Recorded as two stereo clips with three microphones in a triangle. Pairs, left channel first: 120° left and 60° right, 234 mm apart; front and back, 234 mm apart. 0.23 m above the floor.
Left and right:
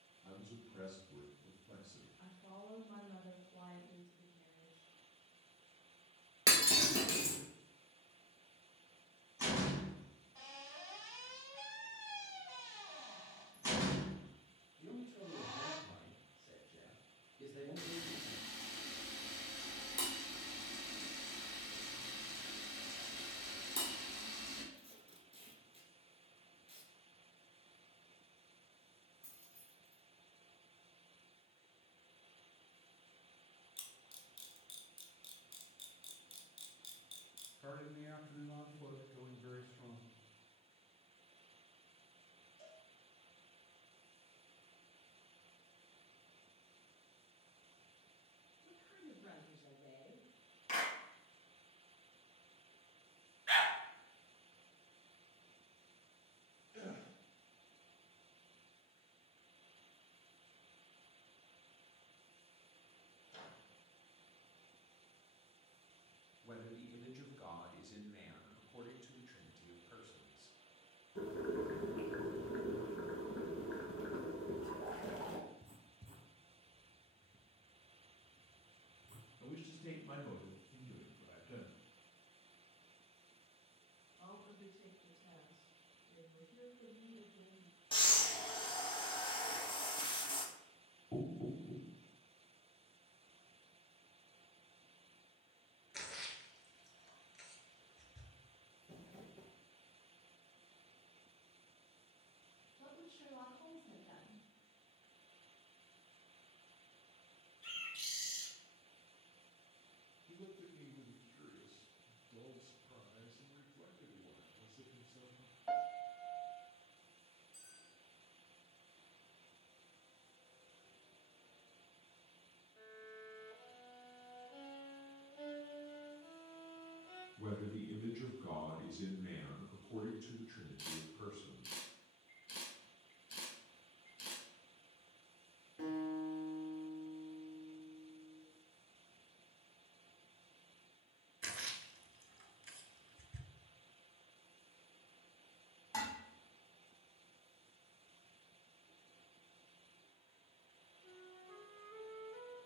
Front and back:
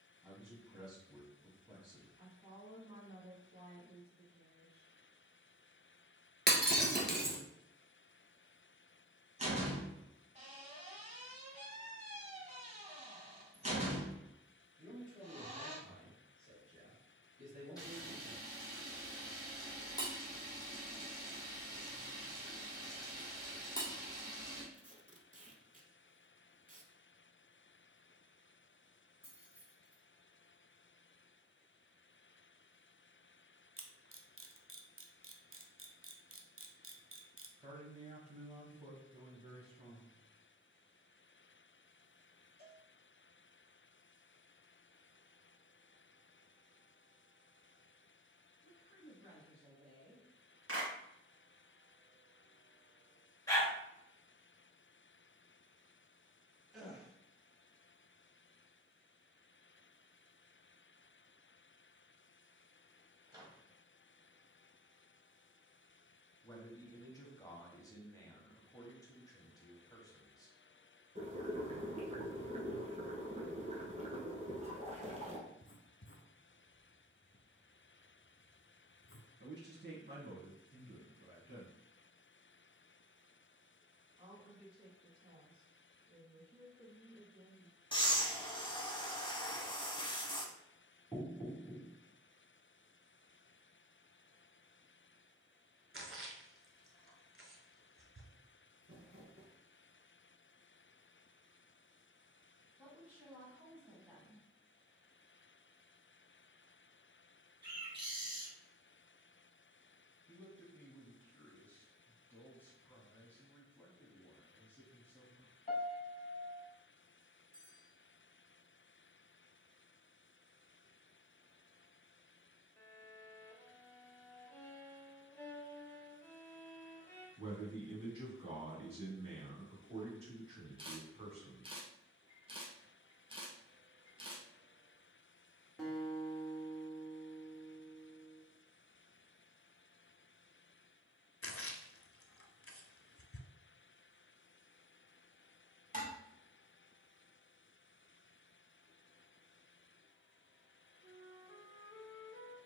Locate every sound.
0.2 s a man speaking: 95° right, 1.1 m
2.2 s a woman speaking: 125° left, 2 m
6.5 s breaking glass: 135° right, 1.1 m
9.4 s a door slam: 130° right, 1.3 m
14.8 s a man speaking: 160° left, 1.9 m
17.8 s a camera shutter: 75° left, 1.7 m
24.7 s tape being pulled: 120° right, 0.7 m
29.2 s keys jangling: 80° right, 1.5 m
33.8 s a camera shutter: 175° right, 0.6 m
37.6 s a man speaking: 170° right, 1.0 m
42.6 s a cowbell: 140° left, 2.5 m
48.6 s a woman speaking: 110° left, 1.7 m
50.7 s a clap: 175° left, 1.9 m
53.5 s a dog barking: 75° right, 1.3 m
56.7 s a gasp: 90° right, 1.2 m
63.3 s a microwave: 130° left, 1.0 m
66.4 s a man speaking: 35° left, 1.0 m
71.2 s boiling: 125° left, 1.1 m
75.5 s writing: 5° right, 0.6 m
79.4 s a man speaking: 175° left, 1.7 m
84.2 s a woman speaking: 120° left, 2.0 m
87.9 s breathing: 60° left, 0.6 m
91.1 s knocking: 80° left, 2.0 m
95.9 s a splash: 150° right, 0.9 m
98.8 s crumpling: 155° right, 1.4 m
102.8 s a woman speaking: 105° left, 1.3 m
107.6 s a bird: 135° left, 1.9 m
110.3 s a man speaking: 70° right, 1.0 m
115.7 s a piano: 25° left, 0.7 m
117.5 s a bell: 130° right, 1.7 m
122.8 s a violin: 70° left, 0.6 m
127.4 s a man speaking: 125° left, 2.5 m
130.8 s a camera shutter: 115° left, 1.2 m
135.8 s a guitar: 90° right, 1.3 m
141.4 s a splash: 30° right, 0.5 m
145.9 s dishes clattering: 175° right, 0.8 m
151.0 s a flute: 125° left, 2 m